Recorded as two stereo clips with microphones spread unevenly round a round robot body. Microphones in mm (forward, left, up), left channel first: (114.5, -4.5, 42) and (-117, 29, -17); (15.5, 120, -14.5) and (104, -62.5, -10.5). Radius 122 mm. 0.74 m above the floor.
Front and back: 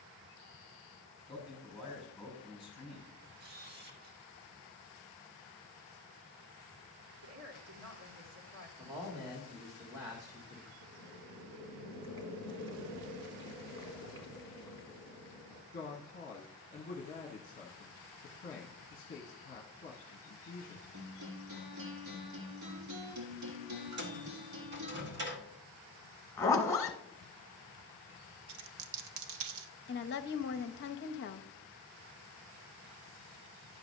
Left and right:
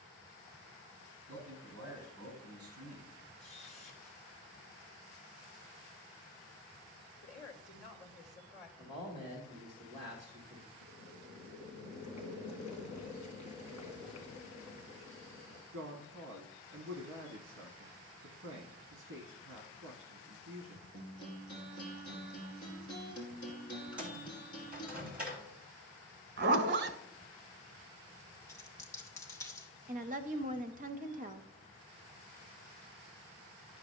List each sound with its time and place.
1.3 s a man speaking: 100° right, 5 m
3.4 s a camera shutter: 170° left, 1.4 m
7.2 s a woman speaking: straight behind, 2 m
8.8 s a man speaking: 125° right, 1.7 m
10.8 s boiling: 150° left, 1.6 m
15.7 s a woman speaking: 70° right, 1.2 m
20.9 s a guitar: 170° right, 2.5 m
24.0 s a microwave: 150° right, 2 m
26.4 s a zipper: 70° right, 0.9 m
28.5 s a dropped coin: 165° right, 0.5 m
29.9 s a woman speaking: 45° right, 0.8 m